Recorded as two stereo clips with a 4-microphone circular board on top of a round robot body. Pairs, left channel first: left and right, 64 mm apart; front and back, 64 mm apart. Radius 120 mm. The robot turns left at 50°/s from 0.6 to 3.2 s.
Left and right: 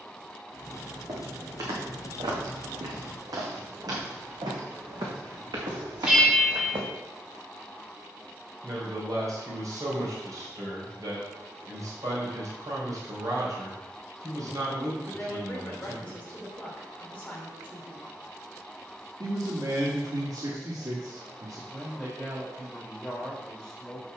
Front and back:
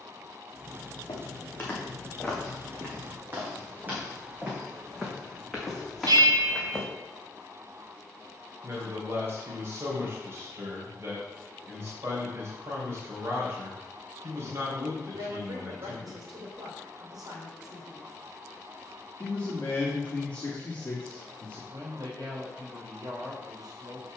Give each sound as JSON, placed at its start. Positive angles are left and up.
{"t": 1.1, "sound": "footsteps", "azimuth_deg": -40, "distance_m": 3.0}
{"t": 6.1, "sound": "a bell", "azimuth_deg": -170, "distance_m": 0.7}
{"t": 8.6, "sound": "a man speaking", "azimuth_deg": -125, "distance_m": 3.5}
{"t": 15.2, "sound": "a woman speaking", "azimuth_deg": 165, "distance_m": 3.5}
{"t": 19.2, "sound": "a man speaking", "azimuth_deg": -65, "distance_m": 1.9}
{"t": 21.7, "sound": "a man speaking", "azimuth_deg": 165, "distance_m": 3.5}